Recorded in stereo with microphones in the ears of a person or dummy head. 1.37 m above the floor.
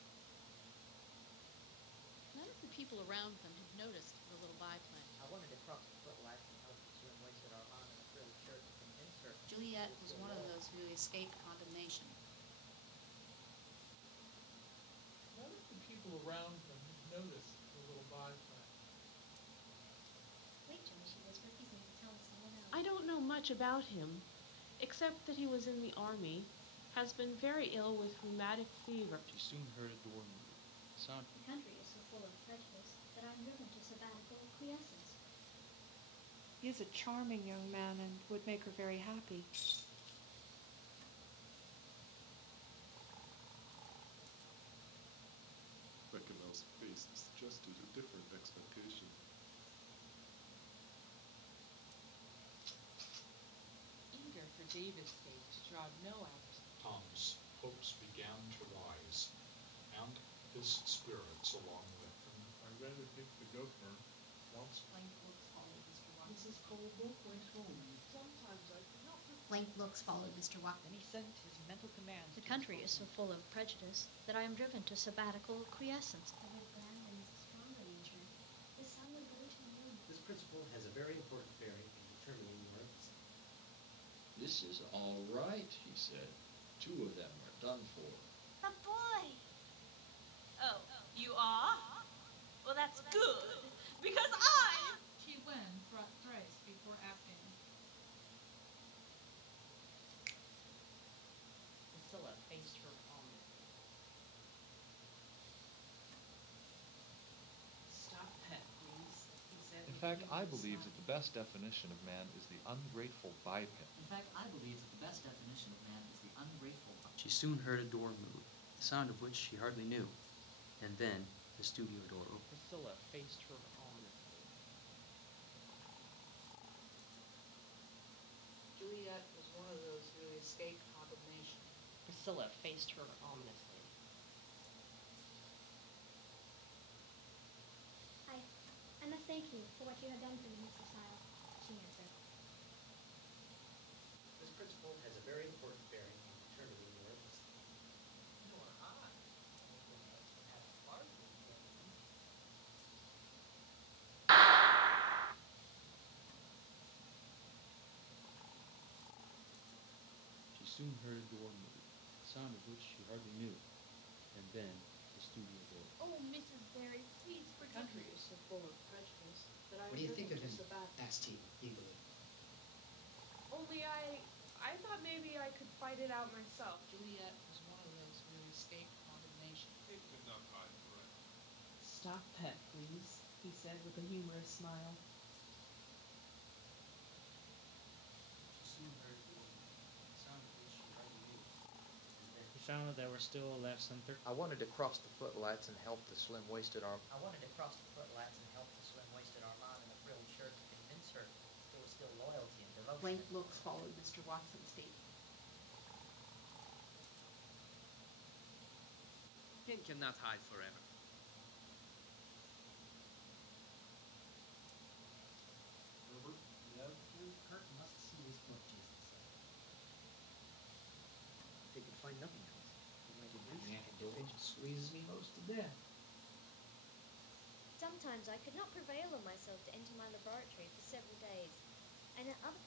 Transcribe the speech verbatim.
None of the people around them had noticed the little biplane. I wanted to cross the footlights and hope that you and wasted our on in a frilly shirt with an insert. Juliet was one of those who escaped condemnation. None of the people around them had noticed the little biplane. Wait, Joey, she whispered. He's going to tell someone else. I don't know much about him, except that he was in the army, has been very ill with rheumatic fever. She soon heard a door move. Sound. The country is so full of prejudice that I'm driven to sabbatical quiescence. He is a charming young man and would make her very happy. Bechamel's face suggested a different expectation. Eager for David's fate to draw no out. Tom's hopes began to rise, and his spirits along with them. I'd rather take the governor. Blank looks followed Mister Watson. Missus Colebrook went home. Sometimes I cannot... Blank looks followed Mister Watson. Then he sent his mental commands. The country is so full of prejudice that I am driven to sabbatical quiescence. But with Brandon's stronger nature, the sun would go to you. This principle has a very important bearing in determining your emphasis. This is all right, he said. Two of them are done for. A boy! Oh, you are? Well, that's good, because I... She went thrice before acting. Priscilla faced her prominently. Stop that, please. He said. In fact, I believe that the best definition of man is the ungrateful biped. In fact, I believe that the best definition of man is the ungrateful biped. She soon heard a door move, the sound of which she hardly knew. And then the studio door opened. Priscilla faced her ominously. Juliet was one of those who escaped condemnation. Priscilla faced her ominously. I, I must thank you for what you have done for me, Mister Stiles, she answered. This principle has a very important bearing in determining your emphasis. Nor I ever much at a Harvard game. She soon heard a door move, the sound of which she hardly knew, and then the studio door. Oh, Missus Barry, please forgive me. The country is so full of prejudice that I'm... What do you think of him? Asked he eagerly. Only I... I thought maybe I could fight it out myself. Juliet was one of those who escaped condemnation. It cannot hide forever. Stop that, please, he said with a humorous smile. She soon heard a door move, the sound of which she hardly knew, and then... He found that there were still less than thirty... I wanted to cross the footlights and help the slim-waisted arm... I wanted to cross the footlights and help the slim-waisted Armand in a frilled shirt to convince her that there was still loyalty and devotion. Blank looks followed Mister Watson's statement. It cannot hide forever. Herbert, Nev, and Kirk must see this book, Jason said. If they could find nothing else, they might at least get the picture. Squeezes me close to death. Sometimes I could not prevail on myself to enter my laboratory for several days, and at other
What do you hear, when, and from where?
2.3 s a woman speaking: 60° left (ahead or behind), 0.5 m
5.2 s a man speaking: 5° right (ahead or behind), 1.3 m
9.5 s a woman speaking: 75° right (ahead or behind), 1.2 m
15.3 s a woman speaking: 20° left (ahead or behind), 3.5 m
20.7 s a woman speaking: 45° right (ahead or behind), 3 m
22.7 s a woman speaking: 70° left (ahead or behind), 0.7 m
29.3 s a man speaking: 25° right (ahead or behind), 0.7 m
31.3 s a woman speaking: 35° left (ahead or behind), 2 m
36.6 s a woman speaking: 35° right (ahead or behind), 0.5 m
39.5 s keys jangling: 40° left (ahead or behind), 1.3 m
46.1 s a man speaking: 85° right, 1.2 m
52.6 s a camera shutter: 50° right (ahead or behind), 4.5 m
54.1 s a woman speaking: 20° right (ahead or behind), 1.3 m
56.8 s a man speaking: 40° right (ahead or behind), 4 m
62.6 s a man speaking: 15° left (ahead or behind), 2.5 m
64.9 s a woman speaking: 70° right (ahead or behind), 5.5 m
66.2 s a woman speaking: 55° right (ahead or behind), 4 m
68.1 s a woman speaking: 20° right (ahead or behind), 3.5 m
69.5 s a woman speaking: 70° left (ahead or behind), 1.1 m
70.8 s a man speaking: centre (ahead or behind), 1.1 m
72.4 s a woman speaking: 55° right (ahead or behind), 0.8 m
76.4 s a woman speaking: 75° right (ahead or behind), 5.5 m
80.1 s a man speaking: 70° left (ahead or behind), 1.5 m
84.3 s a man speaking: 55° right (ahead or behind), 1.9 m
88.6 s laughter: 70° right (ahead or behind), 1.0 m
95.2 s a woman speaking: 55° right (ahead or behind), 2 m
100.3 s a finger snap: 60° right (ahead or behind), 1.0 m
101.9 s a woman speaking: 5° right (ahead or behind), 1.7 m
107.9 s a woman speaking: 10° right (ahead or behind), 3.5 m
109.9 s a man speaking: 15° right (ahead or behind), 0.9 m
114.0 s a man speaking: 60° right (ahead or behind), 2.5 m
117.2 s a man speaking: 70° left (ahead or behind), 0.7 m
122.5 s a woman speaking: 5° right (ahead or behind), 0.6 m
128.8 s a woman speaking: 10° left (ahead or behind), 4 m
132.1 s a woman speaking: 35° right (ahead or behind), 1.1 m
138.3 s a woman speaking: 35° right (ahead or behind), 1.1 m
144.4 s a man speaking: 55° right (ahead or behind), 4.5 m
148.4 s a woman speaking: 70° right (ahead or behind), 5 m
154.3 s a gunshot: 20° right (ahead or behind), 0.6 m
160.6 s a man speaking: 30° right (ahead or behind), 0.6 m
166.0 s a woman speaking: 45° right (ahead or behind), 1.1 m
167.6 s a woman speaking: 10° right (ahead or behind), 3 m
169.9 s a man speaking: 70° left (ahead or behind), 1.9 m
173.5 s a woman speaking: 10° right (ahead or behind), 1.7 m
176.9 s a woman speaking: 30° right (ahead or behind), 1.9 m
179.9 s a man speaking: 35° right (ahead or behind), 3.5 m
181.8 s a woman speaking: 30° left (ahead or behind), 0.9 m
188.5 s a man speaking: 85° right, 4 m
192.5 s a man speaking: 35° right (ahead or behind), 0.5 m
194.2 s a man speaking: 15° left (ahead or behind), 0.9 m
197.1 s a man speaking: 55° right (ahead or behind), 1.6 m
203.0 s a woman speaking: 15° left (ahead or behind), 1.8 m
209.7 s a man speaking: 55° left (ahead or behind), 0.5 m
216.1 s a man speaking: 5° left (ahead or behind), 3 m
217.4 s a man speaking: 80° left, 1.9 m
221.7 s a man speaking: 5° left (ahead or behind), 1.5 m
223.3 s a man speaking: 25° left (ahead or behind), 1.9 m
227.8 s a woman speaking: 35° left (ahead or behind), 0.6 m